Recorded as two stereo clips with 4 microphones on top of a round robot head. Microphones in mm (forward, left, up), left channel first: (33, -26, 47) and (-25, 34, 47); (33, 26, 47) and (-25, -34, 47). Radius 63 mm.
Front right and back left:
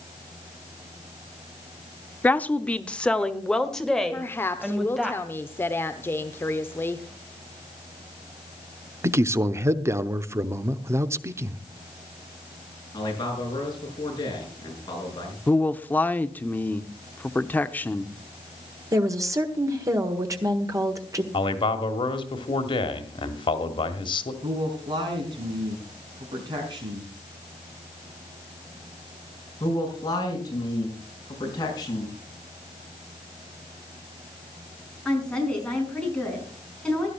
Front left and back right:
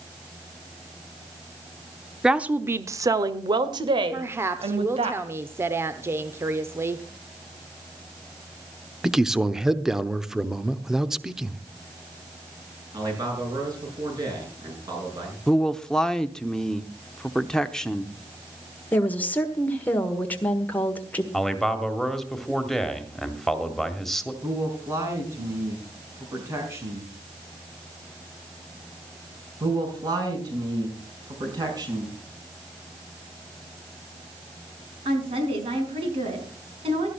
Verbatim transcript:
Grass will be selling well today. Perhaps you will that... tell me, said Aunt Jane curiously. Vicky swung head downward for a moment without speaking. Ali Baba rose before day and followed by... Who will fly to me for protection? There was a certain hill which men called... Ali Baba rose before day and followed by his slip... Who will fly to me for protection? Who will fly to me for protection? On Sundays I am pretty good, and only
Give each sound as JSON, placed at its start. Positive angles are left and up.
{"t": 2.2, "sound": "a woman speaking", "azimuth_deg": -65, "distance_m": 0.9}
{"t": 4.1, "sound": "a woman speaking", "azimuth_deg": -95, "distance_m": 0.9}
{"t": 9.0, "sound": "a man speaking", "azimuth_deg": 145, "distance_m": 0.9}
{"t": 12.9, "sound": "a man speaking", "azimuth_deg": -90, "distance_m": 6.5}
{"t": 15.5, "sound": "a man speaking", "azimuth_deg": -25, "distance_m": 0.8}
{"t": 18.9, "sound": "a woman speaking", "azimuth_deg": 110, "distance_m": 1.7}
{"t": 21.3, "sound": "a man speaking", "azimuth_deg": -40, "distance_m": 1.8}
{"t": 24.4, "sound": "a man speaking", "azimuth_deg": 165, "distance_m": 5.5}
{"t": 29.6, "sound": "a man speaking", "azimuth_deg": -90, "distance_m": 5.5}
{"t": 35.0, "sound": "a woman speaking", "azimuth_deg": -125, "distance_m": 5.5}